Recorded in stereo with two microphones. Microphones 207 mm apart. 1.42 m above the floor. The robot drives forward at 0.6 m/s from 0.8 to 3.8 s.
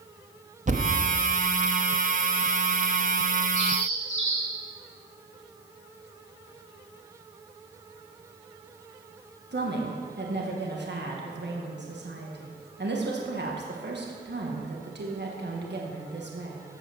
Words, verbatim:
Drumming had never been a fad with Raymond's society, and this was perhaps the first time that the two had come together in this way.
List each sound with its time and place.
0.7 s a thud: 40° right (ahead or behind), 0.8 m
3.5 s a bird: 35° left (ahead or behind), 3 m; by 4.6 s 40° left (ahead or behind), 3 m
9.5 s a woman speaking: 60° right (ahead or behind), 1.4 m